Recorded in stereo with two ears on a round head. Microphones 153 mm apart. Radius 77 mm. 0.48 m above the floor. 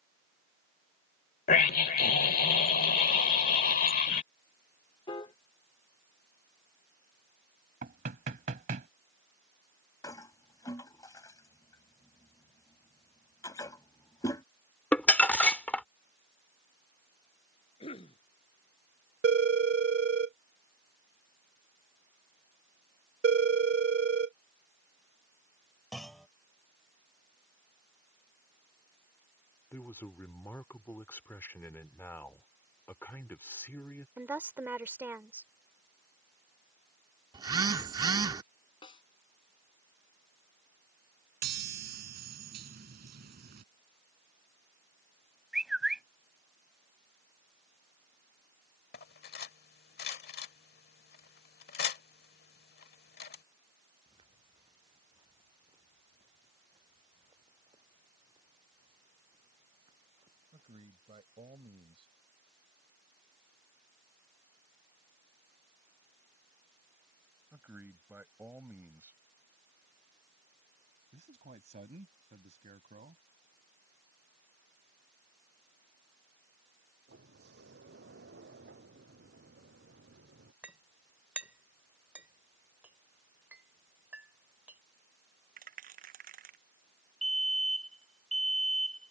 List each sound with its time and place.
1.5 s a scream: 55° left (ahead or behind)
5.1 s a piano: 30° left (ahead or behind)
7.8 s knocking: 45° right (ahead or behind)
10.0 s a toilet flushing: 20° left (ahead or behind)
14.9 s crumpling: 5° left (ahead or behind)
17.8 s a cough: 35° left (ahead or behind)
19.2 s a phone ringing: 65° right (ahead or behind)
25.9 s a clunk: 5° left (ahead or behind)
29.7 s a man speaking: 10° left (ahead or behind)
34.2 s a woman speaking: 10° right (ahead or behind)
37.3 s a phone buzzing: 25° right (ahead or behind)
38.8 s a snare drum: 30° left (ahead or behind)
41.4 s a chime: 60° right (ahead or behind)
45.5 s a bird: 5° right (ahead or behind)
48.9 s cutlery clinking: 60° left (ahead or behind)
54.1 s footsteps: 25° right (ahead or behind)
60.5 s a man speaking: 35° right (ahead or behind)
67.5 s a man speaking: 10° right (ahead or behind)
71.1 s a man speaking: 40° right (ahead or behind)
77.1 s a sliding door: 70° right (ahead or behind)
80.6 s a clink: 10° right (ahead or behind)
85.6 s a rattle: 50° right (ahead or behind)
87.2 s a fire alarm: centre (ahead or behind)